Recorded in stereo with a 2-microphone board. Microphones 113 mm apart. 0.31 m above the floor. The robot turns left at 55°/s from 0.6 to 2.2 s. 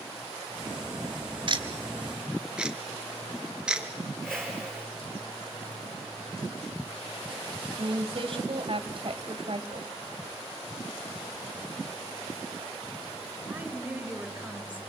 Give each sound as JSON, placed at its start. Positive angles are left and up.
{"t": 1.5, "sound": "ticking", "side_deg": -50, "distance_m": 1.3}
{"t": 4.2, "sound": "a whoosh", "side_deg": 5, "distance_m": 5.0}
{"t": 7.8, "sound": "a woman speaking", "side_deg": -55, "distance_m": 2.0}
{"t": 13.5, "sound": "a woman speaking", "side_deg": -10, "distance_m": 3.5}